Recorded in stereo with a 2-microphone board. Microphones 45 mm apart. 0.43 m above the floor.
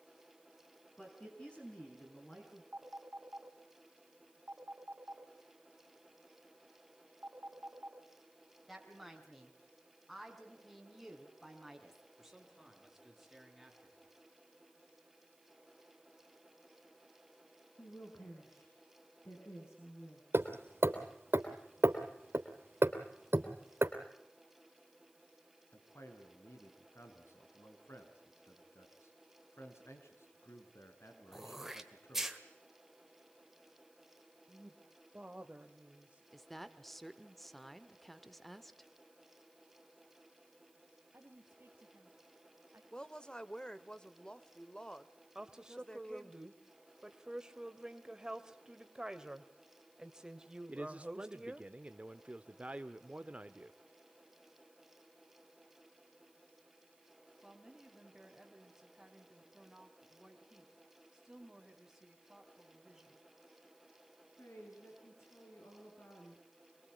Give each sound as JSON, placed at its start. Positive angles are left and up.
{"t": 1.0, "sound": "a man speaking", "side_deg": 25, "distance_m": 5.0}
{"t": 2.7, "sound": "a phone ringing", "side_deg": -40, "distance_m": 2.5}
{"t": 8.7, "sound": "a woman speaking", "side_deg": 0, "distance_m": 5.0}
{"t": 12.2, "sound": "a man speaking", "side_deg": -5, "distance_m": 6.0}
{"t": 17.8, "sound": "a woman speaking", "side_deg": 75, "distance_m": 5.5}
{"t": 20.3, "sound": "hammering", "side_deg": -60, "distance_m": 3.0}
{"t": 25.7, "sound": "a man speaking", "side_deg": 75, "distance_m": 4.0}
{"t": 31.3, "sound": "throat clearing", "side_deg": -5, "distance_m": 2.0}
{"t": 34.5, "sound": "a woman speaking", "side_deg": -25, "distance_m": 1.6}
{"t": 36.3, "sound": "a woman speaking", "side_deg": 5, "distance_m": 1.2}
{"t": 41.1, "sound": "a woman speaking", "side_deg": -50, "distance_m": 2.5}
{"t": 42.9, "sound": "a woman speaking", "side_deg": 20, "distance_m": 1.3}
{"t": 45.4, "sound": "a woman speaking", "side_deg": -15, "distance_m": 2.0}
{"t": 50.7, "sound": "a man speaking", "side_deg": -30, "distance_m": 0.8}
{"t": 57.4, "sound": "a woman speaking", "side_deg": -10, "distance_m": 4.0}
{"t": 64.4, "sound": "a woman speaking", "side_deg": 80, "distance_m": 7.5}